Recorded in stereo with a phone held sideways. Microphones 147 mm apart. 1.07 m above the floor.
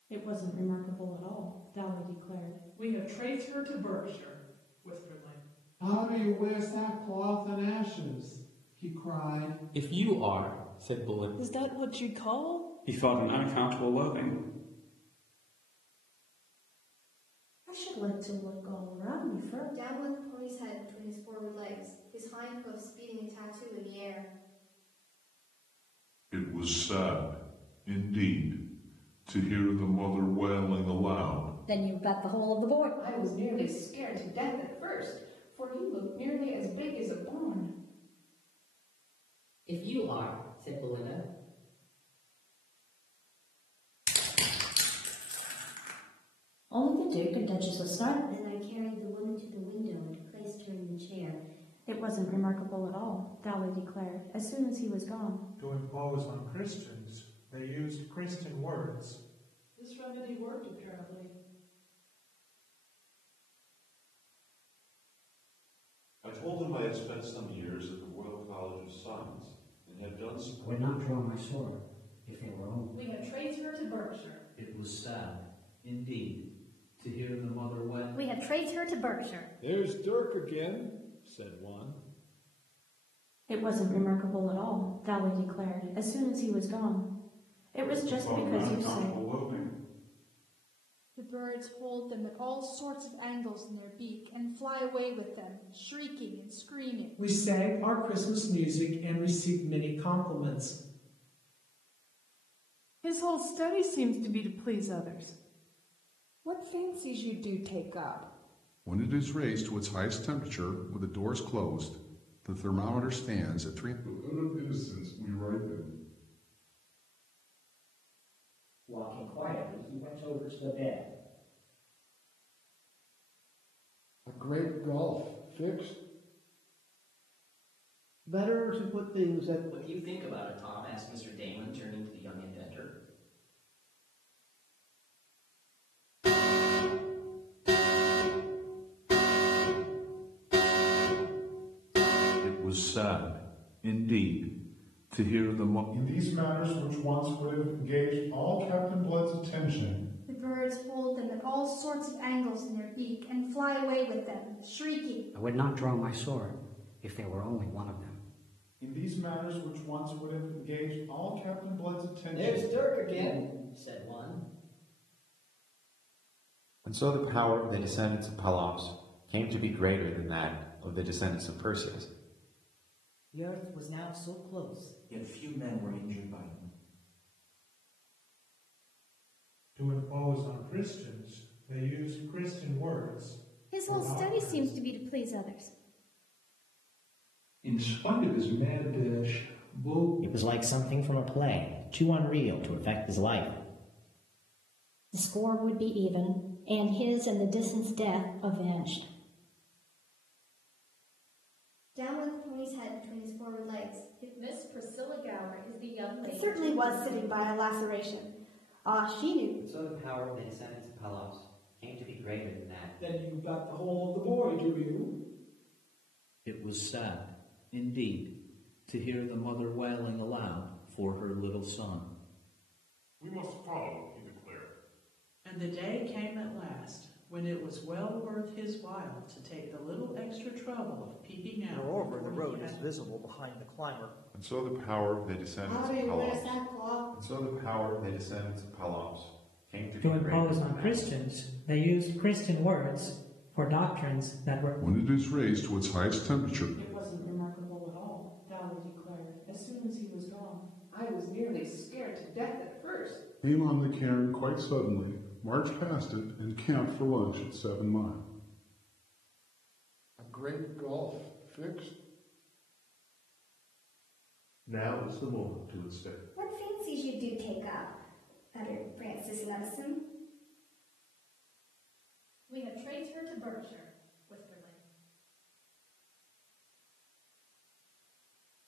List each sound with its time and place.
0.1 s a woman speaking: 55° left (ahead or behind), 1.0 m
2.8 s a woman speaking: 65° left (ahead or behind), 3 m
5.8 s a woman speaking: 60° left (ahead or behind), 4 m
9.8 s a man speaking: 40° right (ahead or behind), 0.7 m
11.4 s a woman speaking: 45° left (ahead or behind), 0.5 m
12.9 s a man speaking: 70° left (ahead or behind), 0.8 m
17.7 s a woman speaking: 20° left (ahead or behind), 1.8 m
19.8 s a woman speaking: 30° right (ahead or behind), 3 m
26.3 s a man speaking: 5° right (ahead or behind), 1.3 m
31.7 s a woman speaking: 75° left (ahead or behind), 0.7 m
33.0 s a woman speaking: 45° left (ahead or behind), 1.9 m
39.7 s a man speaking: 65° left (ahead or behind), 2.5 m
44.1 s crushing: 65° left (ahead or behind), 1.3 m
46.7 s a woman speaking: 35° left (ahead or behind), 1.3 m
48.2 s a woman speaking: 55° right (ahead or behind), 1.7 m
51.9 s a woman speaking: 15° left (ahead or behind), 0.9 m
55.6 s a man speaking: 25° left (ahead or behind), 1.6 m
59.8 s a woman speaking: 65° left (ahead or behind), 2.5 m
66.2 s a man speaking: 45° left (ahead or behind), 4 m
70.6 s a man speaking: 55° left (ahead or behind), 4 m
72.9 s a woman speaking: 40° left (ahead or behind), 3.5 m
74.6 s a man speaking: 80° left, 3.5 m
78.2 s a woman speaking: 15° left (ahead or behind), 0.8 m
79.6 s a man speaking: 50° left (ahead or behind), 0.6 m
83.5 s a woman speaking: 10° right (ahead or behind), 1.3 m
88.1 s a man speaking: 55° left (ahead or behind), 4 m
91.2 s a woman speaking: 30° right (ahead or behind), 0.7 m
97.2 s a woman speaking: 45° left (ahead or behind), 1.4 m
103.0 s a woman speaking: 10° left (ahead or behind), 0.5 m
106.5 s a woman speaking: 35° right (ahead or behind), 0.6 m
108.9 s a man speaking: centre (ahead or behind), 0.6 m
114.0 s a man speaking: centre (ahead or behind), 2.5 m
118.9 s a man speaking: 80° left, 1.9 m
124.3 s a man speaking: 45° left (ahead or behind), 0.8 m
128.3 s a man speaking: 45° right (ahead or behind), 0.6 m
129.7 s a man speaking: 5° right (ahead or behind), 3 m
136.2 s an alarm: 45° right (ahead or behind), 1.9 m
142.4 s a man speaking: 15° right (ahead or behind), 0.5 m
145.9 s a man speaking: 60° left (ahead or behind), 2.5 m
150.3 s a woman speaking: 20° right (ahead or behind), 1.4 m
155.3 s a man speaking: 10° right (ahead or behind), 0.8 m
158.8 s a man speaking: 50° left (ahead or behind), 1.6 m
162.3 s a man speaking: 45° left (ahead or behind), 1.7 m
166.9 s a man speaking: 30° right (ahead or behind), 0.7 m
173.3 s a man speaking: 30° left (ahead or behind), 1.1 m
175.1 s a man speaking: 20° left (ahead or behind), 3 m
179.8 s a man speaking: 70° right (ahead or behind), 1.7 m
183.7 s a woman speaking: 75° left (ahead or behind), 0.5 m
187.6 s a man speaking: 85° left, 2 m
190.2 s a man speaking: 55° left (ahead or behind), 0.5 m
195.1 s a woman speaking: 45° right (ahead or behind), 0.7 m
202.0 s a woman speaking: 35° right (ahead or behind), 1.8 m
204.4 s a woman speaking: 80° right, 1.7 m
206.2 s a woman speaking: 40° right (ahead or behind), 0.9 m
209.6 s a man speaking: 45° right (ahead or behind), 2 m
213.0 s a woman speaking: 70° left (ahead or behind), 3.5 m
216.5 s a man speaking: 65° left (ahead or behind), 0.5 m
223.2 s a man speaking: 60° right (ahead or behind), 1.6 m
225.4 s a woman speaking: 5° right (ahead or behind), 1.6 m
231.7 s a man speaking: 20° left (ahead or behind), 0.6 m
234.3 s a man speaking: 5° right (ahead or behind), 0.7 m
235.7 s a woman speaking: 65° left (ahead or behind), 1.4 m
237.1 s a man speaking: 20° right (ahead or behind), 1.6 m
240.0 s a man speaking: 70° left (ahead or behind), 0.6 m
244.8 s a man speaking: 5° left (ahead or behind), 0.7 m
246.8 s a woman speaking: 60° left (ahead or behind), 2.5 m
250.9 s a woman speaking: 60° left (ahead or behind), 1.8 m
253.4 s a man speaking: 30° left (ahead or behind), 0.6 m
260.2 s a man speaking: 5° right (ahead or behind), 1.2 m
264.7 s a man speaking: 85° left, 0.8 m
266.4 s a woman speaking: 60° left (ahead or behind), 1.9 m
272.5 s a woman speaking: 35° right (ahead or behind), 2.5 m